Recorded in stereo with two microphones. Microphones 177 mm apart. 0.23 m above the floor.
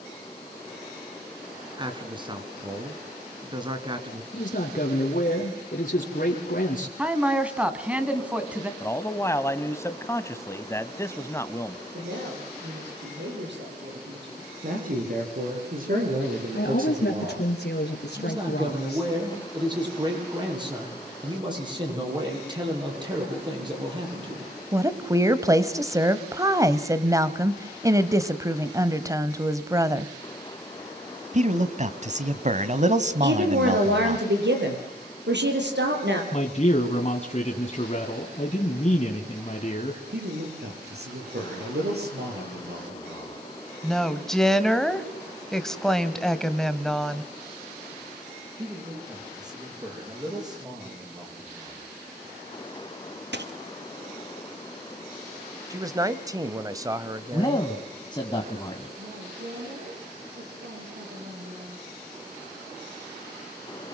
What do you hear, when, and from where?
1.8 s a man speaking: 25° right (ahead or behind), 2.5 m
4.3 s a man speaking: 55° left (ahead or behind), 4 m
7.0 s a man speaking: 5° right (ahead or behind), 2.5 m
8.8 s a man speaking: 15° left (ahead or behind), 1.3 m
11.9 s a woman speaking: 80° right, 9.5 m
14.6 s a man speaking: 50° right (ahead or behind), 6.5 m
16.5 s a woman speaking: 70° left (ahead or behind), 3.5 m
18.2 s a man speaking: 25° right (ahead or behind), 7.5 m
24.7 s a woman speaking: 20° right (ahead or behind), 0.9 m
31.3 s a man speaking: 40° right (ahead or behind), 1.2 m
33.2 s a woman speaking: 80° right, 5.5 m
36.3 s a man speaking: 35° left (ahead or behind), 2 m
40.1 s a man speaking: 65° right (ahead or behind), 7 m
43.8 s a woman speaking: centre (ahead or behind), 1.4 m
48.6 s a man speaking: 25° right (ahead or behind), 8 m
53.3 s a dropped coin: 75° right (ahead or behind), 1.9 m
55.7 s a man speaking: 20° right (ahead or behind), 0.9 m
57.3 s a man speaking: 25° left (ahead or behind), 2 m
59.0 s a woman speaking: 70° right (ahead or behind), 7 m